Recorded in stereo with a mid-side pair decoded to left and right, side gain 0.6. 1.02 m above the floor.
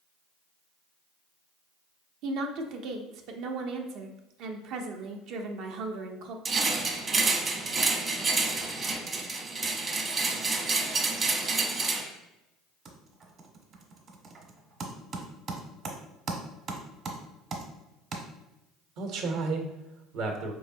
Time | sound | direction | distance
2.2 | a woman speaking | 65° right | 0.7 m
6.5 | a rattle | 30° right | 0.8 m
12.8 | typing on a keyboard | 45° right | 1.1 m
19.0 | a man speaking | 65° right | 0.9 m